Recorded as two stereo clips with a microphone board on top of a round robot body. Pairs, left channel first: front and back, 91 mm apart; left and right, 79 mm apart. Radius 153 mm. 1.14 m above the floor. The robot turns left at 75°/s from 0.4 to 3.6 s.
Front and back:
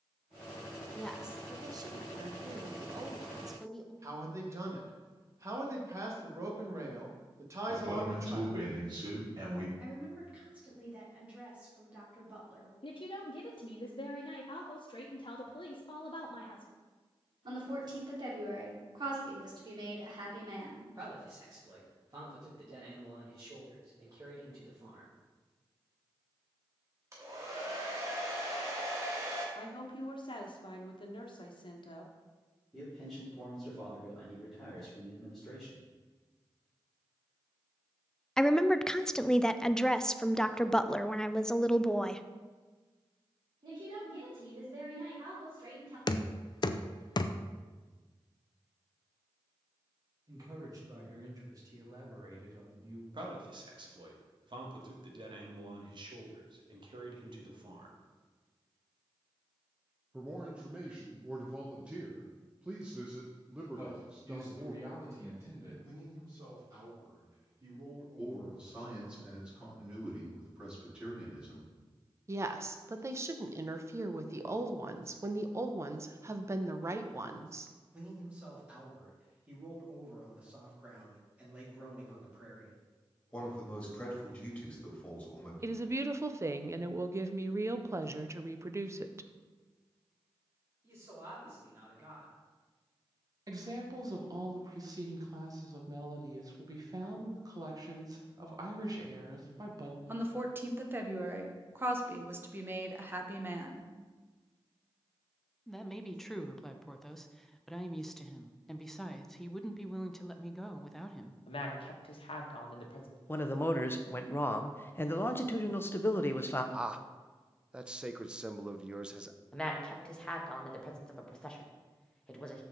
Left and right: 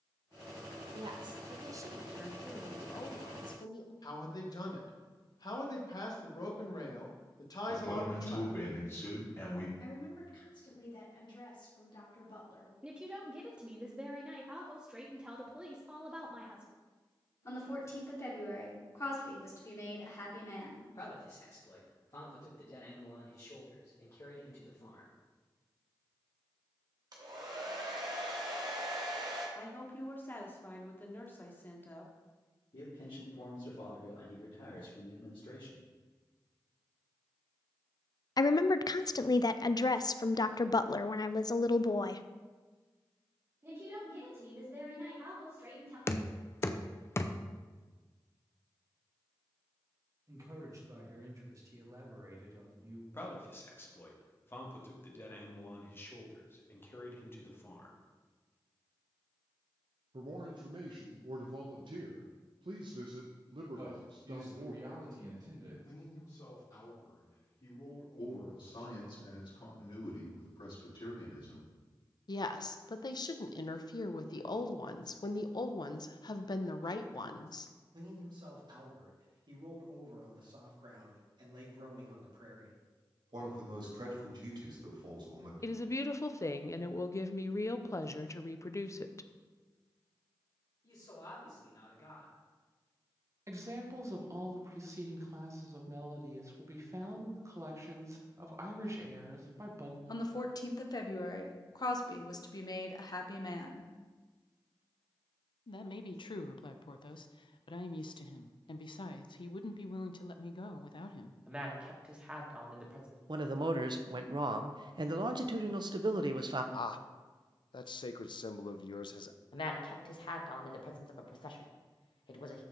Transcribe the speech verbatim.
Yeah, so condition occurred here in the old days when the How had they done it? How had they passed the broken rail that I ties bought along a the tulle track? bathing suit and we I remembered constantly that address from Doctor Butler. And if you don't give it to me this very night, I'll go straight and tell the police all about my husband. On the fourteenth of February, Crosby was to be made a happy man. Proud of this exploit, Fonfa took the dead animal on his shoulders and carried him to the farm. I hope you were satisfied with the nurse I sent up. He had a pension for Mister Fothergill and he retires from the administration. I remembered constantly that address from Doctor Butler when I was a little boy. And if you don't give it to me this very night, I'll go straight and tell. Encouraged by her interest, he elaborated on the new. Proud of this exploit, Fampa took the dead animal on his shoulders and carried him to the farm. For more information or to volunteer, please visit But LibriVox dot is the org. reality intended? Flinging himself outward, he rolled over the science and its continuity with Presbyterianism. Yes, but they shouldn't interfere with the old ones when the old ones have been the right ones. Flinging himself outward, he rolled over on the soft ground and lay groaning on the prairie. One of the most dreadful duties that falls on the. It is a beautiful thing, and it will give me real pleasure to reproduce it. He is so obviously not a god. Examples of all the preceding classes of melodies will be found in the collections of Irish airs by Bud. On the fourteenth of February, Crosby was to be made a happy man. That may be true, replied Porthos, but I am used to him, and besides, he wouldn't be willing to let me go without him. The man kept his hat on in the presence. One of the motors went wrong, and the longitudinal stability was found. Ah, that sacred symbol of yours has. The man kept his hat on in the presence of a procession. It was a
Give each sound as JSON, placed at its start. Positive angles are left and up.
{"t": 0.9, "sound": "a woman speaking", "azimuth_deg": -75, "distance_m": 1.2}
{"t": 4.0, "sound": "a man speaking", "azimuth_deg": 125, "distance_m": 1.7}
{"t": 7.7, "sound": "a man speaking", "azimuth_deg": 140, "distance_m": 3.0}
{"t": 9.8, "sound": "a woman speaking", "azimuth_deg": 105, "distance_m": 3.0}
{"t": 12.8, "sound": "a woman speaking", "azimuth_deg": -15, "distance_m": 1.1}
{"t": 17.4, "sound": "a woman speaking", "azimuth_deg": 140, "distance_m": 3.0}
{"t": 20.9, "sound": "a man speaking", "azimuth_deg": 130, "distance_m": 2.5}
{"t": 27.1, "sound": "a hair dryer", "azimuth_deg": -120, "distance_m": 0.9}
{"t": 29.6, "sound": "a woman speaking", "azimuth_deg": 25, "distance_m": 1.3}
{"t": 32.7, "sound": "a man speaking", "azimuth_deg": 90, "distance_m": 2.5}
{"t": 38.4, "sound": "a woman speaking", "azimuth_deg": 80, "distance_m": 0.5}
{"t": 43.6, "sound": "a woman speaking", "azimuth_deg": -135, "distance_m": 3.5}
{"t": 46.1, "sound": "knocking", "azimuth_deg": 35, "distance_m": 0.5}
{"t": 50.3, "sound": "a man speaking", "azimuth_deg": -135, "distance_m": 2.5}
{"t": 53.1, "sound": "a man speaking", "azimuth_deg": 150, "distance_m": 1.8}
{"t": 60.1, "sound": "a man speaking", "azimuth_deg": -100, "distance_m": 0.8}
{"t": 63.7, "sound": "a man speaking", "azimuth_deg": -120, "distance_m": 3.5}
{"t": 65.8, "sound": "a man speaking", "azimuth_deg": 130, "distance_m": 3.0}
{"t": 68.2, "sound": "a man speaking", "azimuth_deg": 100, "distance_m": 4.0}
{"t": 72.3, "sound": "a woman speaking", "azimuth_deg": 120, "distance_m": 0.7}
{"t": 77.9, "sound": "a man speaking", "azimuth_deg": -105, "distance_m": 2.5}
{"t": 83.3, "sound": "a man speaking", "azimuth_deg": -75, "distance_m": 3.0}
{"t": 85.6, "sound": "a woman speaking", "azimuth_deg": 130, "distance_m": 0.8}
{"t": 90.8, "sound": "a man speaking", "azimuth_deg": 120, "distance_m": 4.0}
{"t": 93.5, "sound": "a woman speaking", "azimuth_deg": -140, "distance_m": 1.5}
{"t": 100.1, "sound": "a woman speaking", "azimuth_deg": 115, "distance_m": 1.3}
{"t": 105.7, "sound": "a woman speaking", "azimuth_deg": 85, "distance_m": 0.7}
{"t": 111.5, "sound": "a woman speaking", "azimuth_deg": -15, "distance_m": 1.1}
{"t": 113.3, "sound": "a man speaking", "azimuth_deg": -65, "distance_m": 0.6}
{"t": 116.7, "sound": "a man speaking", "azimuth_deg": 100, "distance_m": 0.6}
{"t": 119.5, "sound": "a woman speaking", "azimuth_deg": 80, "distance_m": 1.2}